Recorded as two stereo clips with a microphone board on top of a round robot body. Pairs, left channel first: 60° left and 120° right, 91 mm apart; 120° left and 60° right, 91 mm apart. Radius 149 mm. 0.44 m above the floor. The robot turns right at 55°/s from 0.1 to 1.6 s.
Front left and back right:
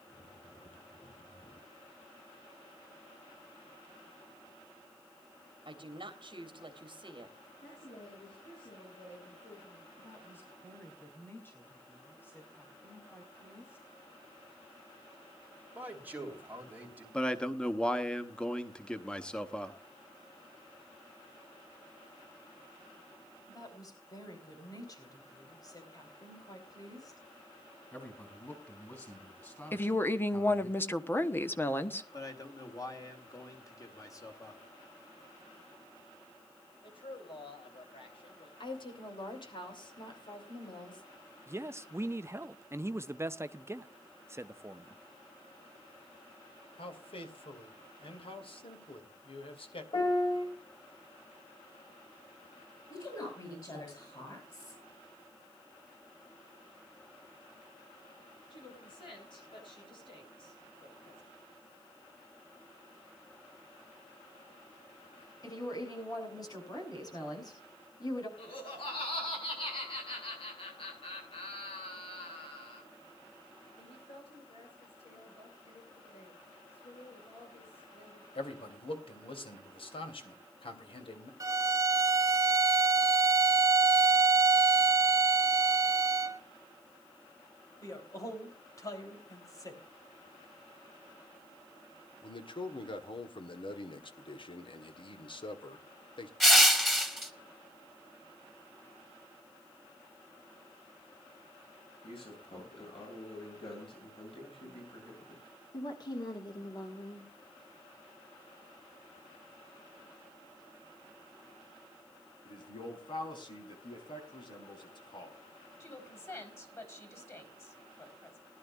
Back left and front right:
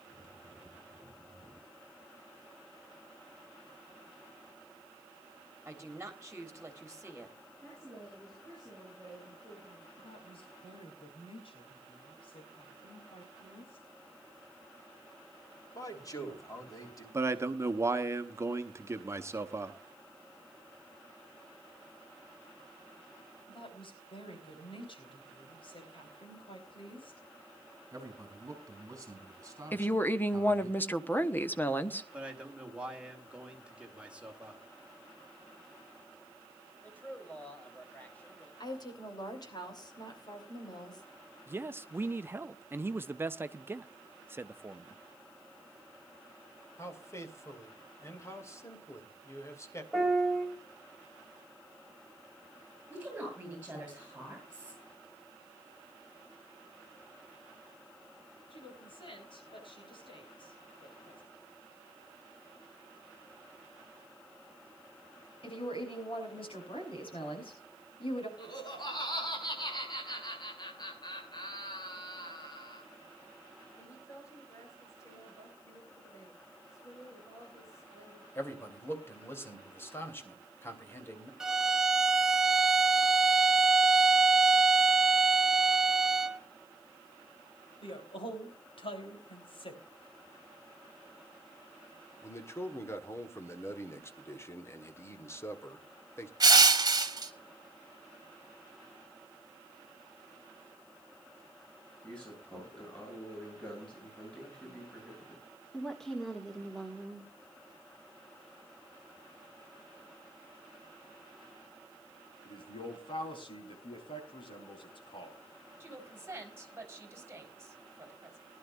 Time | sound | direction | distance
5.7 | a woman speaking | 130° right | 1.8 m
7.6 | a woman speaking | 40° left | 9.5 m
10.0 | a woman speaking | 125° left | 4 m
15.8 | a man speaking | 170° left | 3.5 m
17.1 | a man speaking | 15° right | 1.2 m
23.5 | a woman speaking | 105° left | 4 m
27.9 | a man speaking | straight ahead | 3.5 m
29.7 | a woman speaking | 85° left | 1.2 m
32.1 | a man speaking | 15° left | 2.5 m
36.8 | a man speaking | 45° left | 3.5 m
38.6 | a woman speaking | 85° left | 3 m
41.5 | a man speaking | 95° right | 0.8 m
46.8 | a man speaking | 60° left | 3 m
49.9 | a piano | 35° left | 3.5 m
52.9 | a woman speaking | 15° left | 9.5 m
58.5 | a woman speaking | 95° left | 8 m
65.4 | a woman speaking | 105° left | 7 m
68.4 | laughter | 80° left | 7.5 m
73.8 | a woman speaking | 60° left | 8 m
78.3 | a man speaking | 55° left | 3 m
81.4 | a violin | 145° right | 1.2 m
87.8 | a man speaking | 110° left | 3.5 m
92.2 | a man speaking | 60° left | 1.7 m
96.4 | crushing | 25° right | 1.8 m
102.0 | a man speaking | 40° left | 9 m
105.7 | a woman speaking | 35° left | 2 m
112.5 | a man speaking | 95° left | 4.5 m
115.8 | a woman speaking | 5° left | 4 m